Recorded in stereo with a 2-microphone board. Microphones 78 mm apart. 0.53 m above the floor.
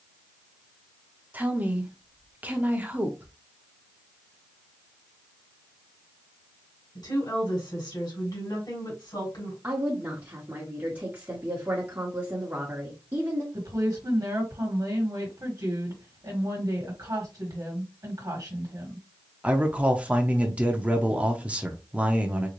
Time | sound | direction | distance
1.3 | a woman speaking | 20° right (ahead or behind) | 0.8 m
7.0 | a woman speaking | 55° left (ahead or behind) | 3 m
9.6 | a woman speaking | 25° right (ahead or behind) | 1.3 m
13.5 | a woman speaking | 45° right (ahead or behind) | 1.5 m
19.4 | a man speaking | 15° right (ahead or behind) | 0.6 m